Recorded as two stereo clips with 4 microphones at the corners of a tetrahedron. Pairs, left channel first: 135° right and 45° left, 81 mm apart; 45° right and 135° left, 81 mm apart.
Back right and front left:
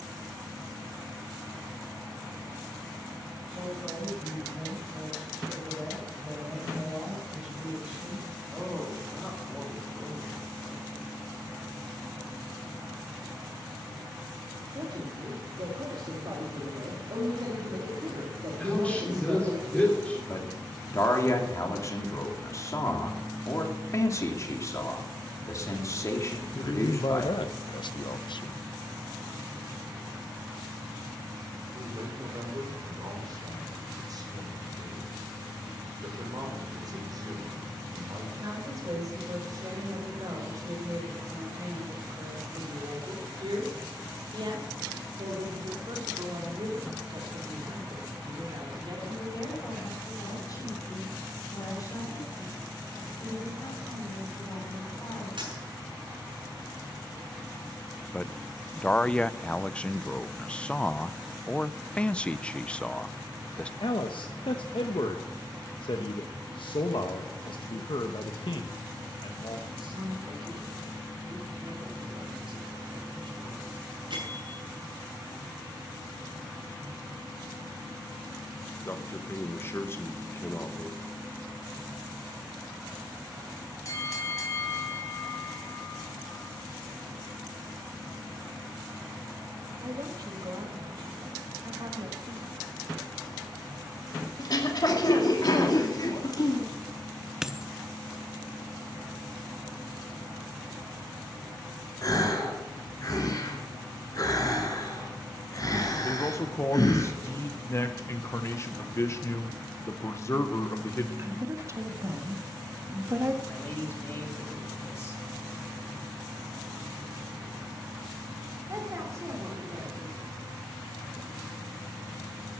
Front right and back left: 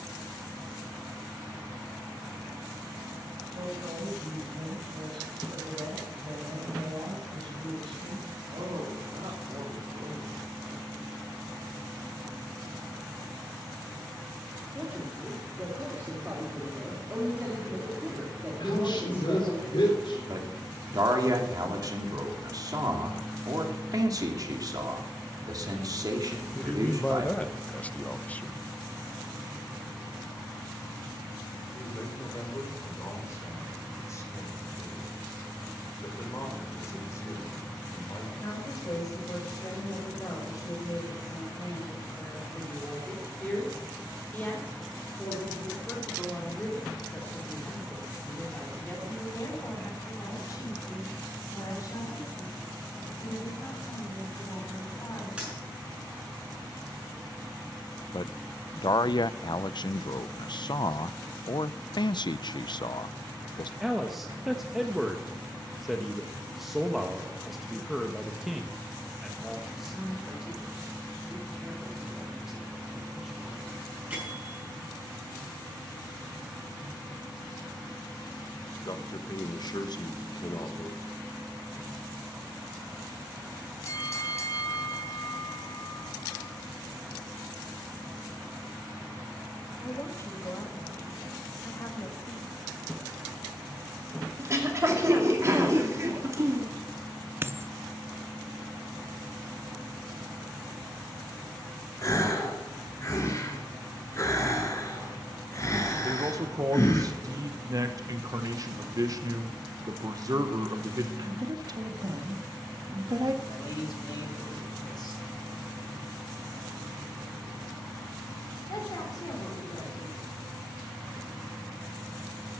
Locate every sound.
3.5 s a man speaking: 125° left, 6.5 m
8.5 s a man speaking: 135° left, 3.5 m
14.8 s a man speaking: 70° left, 3.5 m
18.6 s a woman speaking: 60° right, 3.5 m
20.3 s a man speaking: 175° left, 3 m
26.6 s a man speaking: 115° right, 0.8 m
31.7 s a man speaking: 10° left, 4.5 m
38.4 s a woman speaking: straight ahead, 6 m
42.5 s a woman speaking: 25° left, 3.5 m
49.0 s a woman speaking: 90° right, 6 m
55.4 s a dropped coin: 60° left, 6 m
58.1 s a man speaking: 60° right, 0.5 m
63.8 s a man speaking: 135° right, 1.0 m
69.7 s a man speaking: 50° left, 6 m
74.1 s a bell: 65° left, 8 m
78.8 s a man speaking: 75° right, 1.5 m
83.8 s a bell: 90° right, 2 m
89.8 s a woman speaking: 10° left, 1.7 m
94.4 s throat clearing: 170° right, 2.5 m
97.4 s a dropped coin: 120° left, 0.7 m
102.0 s a gasp: 95° right, 3 m
106.0 s a man speaking: 175° left, 1.0 m
111.2 s a woman speaking: 100° left, 1.7 m
113.5 s a man speaking: 75° right, 3 m
118.7 s a woman speaking: 10° right, 3 m